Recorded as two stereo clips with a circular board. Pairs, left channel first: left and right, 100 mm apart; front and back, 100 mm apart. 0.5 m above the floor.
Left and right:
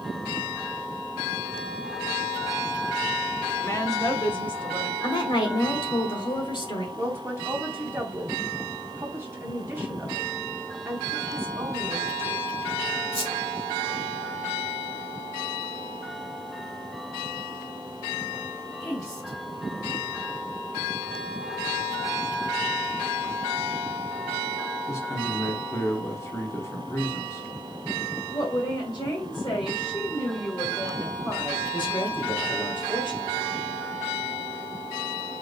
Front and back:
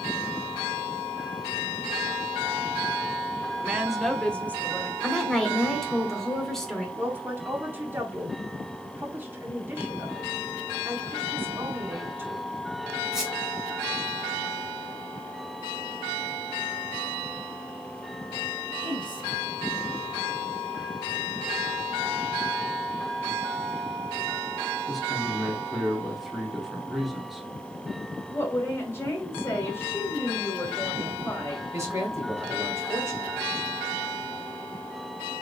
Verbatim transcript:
Man's no business to learn. On that night, Mary told the whole of her story. Walt went over to Dublin, published an edition of it, and put his own name to it. Haste. This can be made clear by three different reasons. What would Aunt Jane say if she knew you were going to fight? Miss Granthey left a large fortune.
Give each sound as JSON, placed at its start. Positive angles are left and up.
{"t": 3.6, "sound": "a woman speaking", "azimuth_deg": 120, "distance_m": 0.7}
{"t": 5.0, "sound": "a woman speaking", "azimuth_deg": 85, "distance_m": 1.3}
{"t": 7.0, "sound": "a woman speaking", "azimuth_deg": -130, "distance_m": 0.7}
{"t": 13.1, "sound": "a squeak", "azimuth_deg": 100, "distance_m": 1.7}
{"t": 18.8, "sound": "a woman speaking", "azimuth_deg": 30, "distance_m": 2.0}
{"t": 24.9, "sound": "a man speaking", "azimuth_deg": 90, "distance_m": 1.1}
{"t": 28.3, "sound": "a woman speaking", "azimuth_deg": 60, "distance_m": 1.4}
{"t": 31.7, "sound": "a man speaking", "azimuth_deg": 120, "distance_m": 2.5}